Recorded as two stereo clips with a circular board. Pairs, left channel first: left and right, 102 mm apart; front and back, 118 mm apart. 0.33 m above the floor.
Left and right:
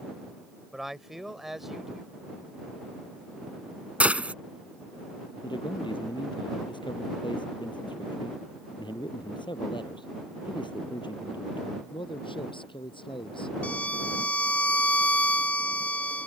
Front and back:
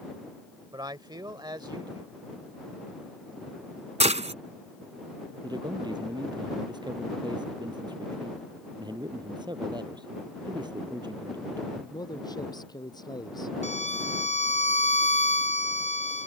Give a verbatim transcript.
But I feel as you do. The de Gondis, in the meantime, had discovered the place of Vincent's retreat, and had written him several letters, previously urging him to return. Northern ships carried slaves.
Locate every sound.
0.7 s a man speaking: 175° right
4.0 s a gunshot: 165° right
5.4 s a man speaking: 130° left
11.9 s a man speaking: 55° left
13.6 s a violin: 15° left